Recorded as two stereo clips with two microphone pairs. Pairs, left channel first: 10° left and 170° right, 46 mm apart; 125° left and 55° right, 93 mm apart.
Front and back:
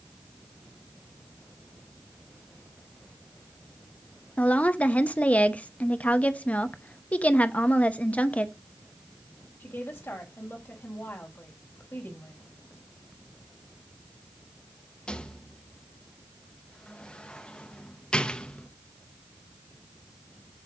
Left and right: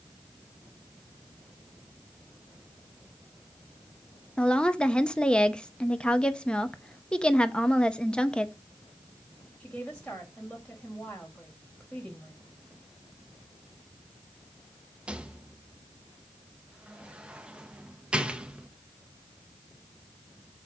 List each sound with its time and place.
4.4 s a woman speaking: 50° left, 0.8 m
9.6 s a woman speaking: 45° left, 4 m
15.1 s a rattle: 5° left, 0.6 m